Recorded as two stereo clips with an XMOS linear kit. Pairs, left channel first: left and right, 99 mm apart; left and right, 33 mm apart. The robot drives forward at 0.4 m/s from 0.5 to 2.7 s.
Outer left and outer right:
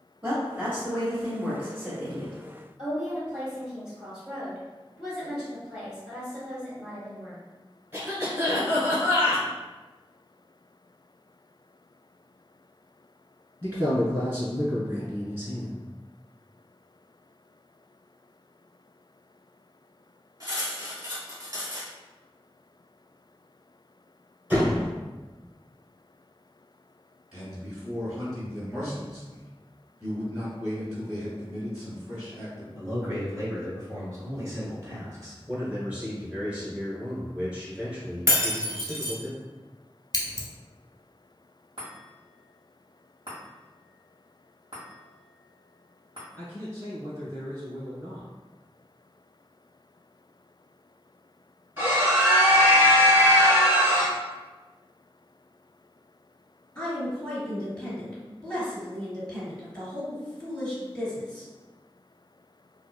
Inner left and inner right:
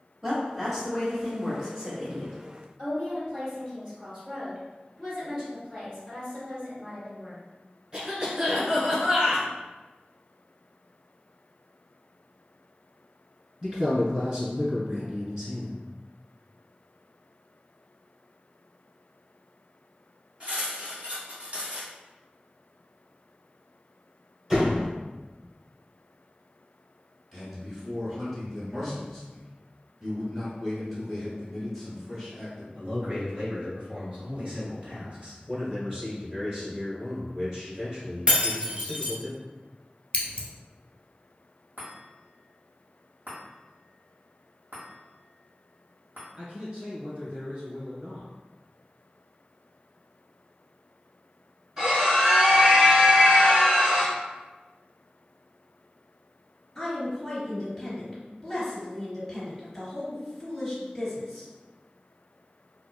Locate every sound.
0.2 s a woman speaking: 20° right (ahead or behind), 1.7 m; by 2.3 s 15° right (ahead or behind), 2.0 m
2.8 s a woman speaking: 10° right (ahead or behind), 1.9 m
7.9 s a cough: 20° right (ahead or behind), 1.1 m
13.6 s a man speaking: 20° right (ahead or behind), 1.2 m
20.4 s cutlery clinking: 35° right (ahead or behind), 1.0 m
24.5 s a door slam: 20° right (ahead or behind), 1.0 m
27.3 s a man speaking: 5° right (ahead or behind), 1.6 m
32.8 s a man speaking: 30° right (ahead or behind), 1.7 m
35.5 s a man speaking: 10° right (ahead or behind), 1.4 m
38.3 s breaking glass: 30° right (ahead or behind), 0.8 m
40.1 s scissors: 40° left (ahead or behind), 0.6 m
41.8 s a chime: 50° right (ahead or behind), 1.4 m
46.4 s a man speaking: 30° right (ahead or behind), 1.2 m
51.8 s a scream: 20° right (ahead or behind), 1.2 m
56.8 s a woman speaking: 10° left (ahead or behind), 1.9 m